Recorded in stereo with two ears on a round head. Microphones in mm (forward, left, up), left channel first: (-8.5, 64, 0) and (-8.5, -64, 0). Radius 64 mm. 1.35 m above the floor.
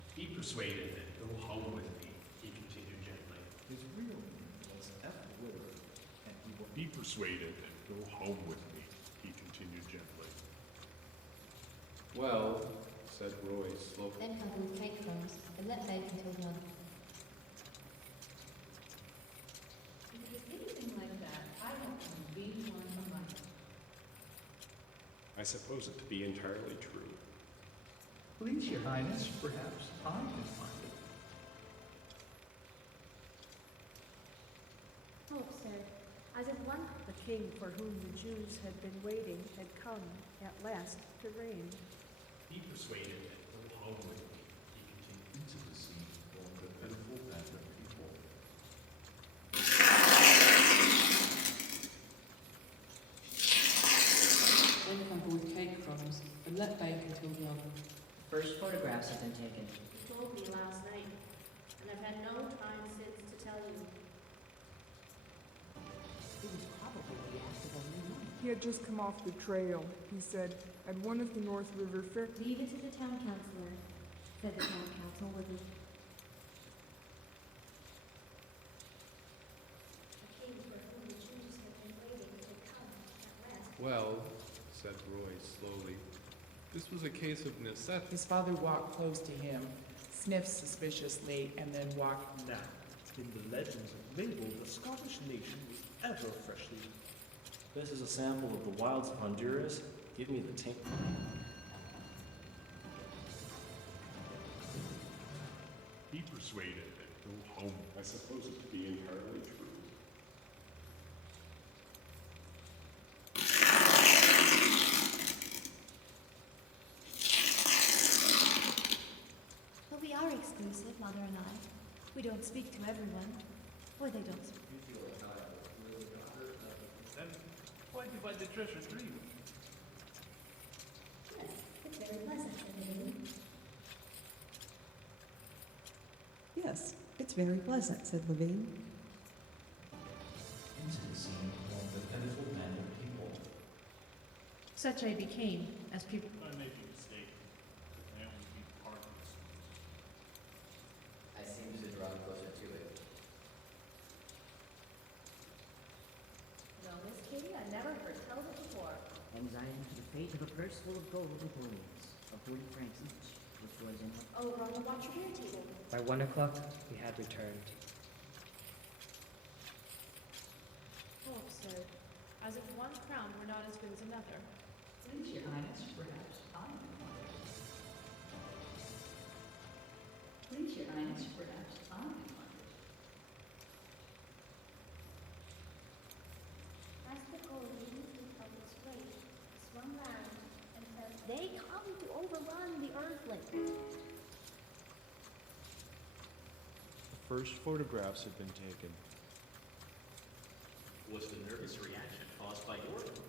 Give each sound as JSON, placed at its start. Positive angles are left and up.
{"t": 0.2, "sound": "a man speaking", "side_deg": 0, "distance_m": 3.0}
{"t": 3.7, "sound": "a man speaking", "side_deg": -55, "distance_m": 2.0}
{"t": 6.8, "sound": "a man speaking", "side_deg": -45, "distance_m": 1.2}
{"t": 12.1, "sound": "a man speaking", "side_deg": -40, "distance_m": 1.7}
{"t": 14.2, "sound": "a woman speaking", "side_deg": 80, "distance_m": 3.5}
{"t": 20.1, "sound": "a woman speaking", "side_deg": 30, "distance_m": 6.5}
{"t": 25.4, "sound": "a man speaking", "side_deg": 60, "distance_m": 1.2}
{"t": 28.4, "sound": "a man speaking", "side_deg": 20, "distance_m": 2.0}
{"t": 35.3, "sound": "a woman speaking", "side_deg": -65, "distance_m": 0.9}
{"t": 37.1, "sound": "a woman speaking", "side_deg": 15, "distance_m": 0.9}
{"t": 42.5, "sound": "a man speaking", "side_deg": -50, "distance_m": 4.0}
{"t": 45.3, "sound": "a man speaking", "side_deg": 30, "distance_m": 4.0}
{"t": 49.5, "sound": "tearing paper", "side_deg": 60, "distance_m": 1.6}
{"t": 54.9, "sound": "a woman speaking", "side_deg": 35, "distance_m": 2.5}
{"t": 58.2, "sound": "a man speaking", "side_deg": -30, "distance_m": 2.5}
{"t": 59.9, "sound": "a woman speaking", "side_deg": -75, "distance_m": 3.0}
{"t": 66.4, "sound": "a woman speaking", "side_deg": 40, "distance_m": 1.5}
{"t": 68.4, "sound": "a woman speaking", "side_deg": -10, "distance_m": 0.6}
{"t": 72.4, "sound": "a woman speaking", "side_deg": 30, "distance_m": 1.2}
{"t": 74.6, "sound": "a cough", "side_deg": -80, "distance_m": 2.5}
{"t": 80.2, "sound": "a woman speaking", "side_deg": -90, "distance_m": 5.0}
{"t": 83.8, "sound": "a man speaking", "side_deg": -60, "distance_m": 0.8}
{"t": 88.1, "sound": "a woman speaking", "side_deg": -70, "distance_m": 1.0}
{"t": 92.3, "sound": "a man speaking", "side_deg": 45, "distance_m": 1.2}
{"t": 97.8, "sound": "a man speaking", "side_deg": -50, "distance_m": 1.3}
{"t": 100.8, "sound": "a sliding door", "side_deg": 0, "distance_m": 3.5}
{"t": 106.1, "sound": "a man speaking", "side_deg": -10, "distance_m": 1.3}
{"t": 107.9, "sound": "a man speaking", "side_deg": -35, "distance_m": 2.0}
{"t": 113.3, "sound": "tearing paper", "side_deg": 45, "distance_m": 1.0}
{"t": 119.9, "sound": "a woman speaking", "side_deg": 50, "distance_m": 1.2}
{"t": 124.7, "sound": "a man speaking", "side_deg": -80, "distance_m": 7.5}
{"t": 127.2, "sound": "a man speaking", "side_deg": -15, "distance_m": 1.7}
{"t": 131.3, "sound": "a woman speaking", "side_deg": -70, "distance_m": 3.0}
{"t": 136.6, "sound": "a woman speaking", "side_deg": -40, "distance_m": 0.8}
{"t": 140.7, "sound": "a man speaking", "side_deg": -45, "distance_m": 6.5}
{"t": 144.8, "sound": "a woman speaking", "side_deg": 55, "distance_m": 1.0}
{"t": 146.4, "sound": "a man speaking", "side_deg": 35, "distance_m": 2.5}
{"t": 151.3, "sound": "a man speaking", "side_deg": -25, "distance_m": 5.0}
{"t": 156.8, "sound": "a woman speaking", "side_deg": -40, "distance_m": 2.0}
{"t": 159.3, "sound": "a man speaking", "side_deg": 70, "distance_m": 0.8}
{"t": 164.3, "sound": "a woman speaking", "side_deg": 65, "distance_m": 4.0}
{"t": 165.9, "sound": "a man speaking", "side_deg": -55, "distance_m": 0.9}
{"t": 171.2, "sound": "a woman speaking", "side_deg": 45, "distance_m": 1.2}
{"t": 175.0, "sound": "a man speaking", "side_deg": 15, "distance_m": 4.0}
{"t": 180.5, "sound": "a man speaking", "side_deg": 10, "distance_m": 6.5}
{"t": 187.0, "sound": "a woman speaking", "side_deg": 25, "distance_m": 4.5}
{"t": 191.2, "sound": "a woman speaking", "side_deg": -30, "distance_m": 1.2}
{"t": 193.5, "sound": "a piano", "side_deg": 60, "distance_m": 1.2}
{"t": 197.1, "sound": "a man speaking", "side_deg": -35, "distance_m": 0.5}
{"t": 201.1, "sound": "a man speaking", "side_deg": 25, "distance_m": 3.0}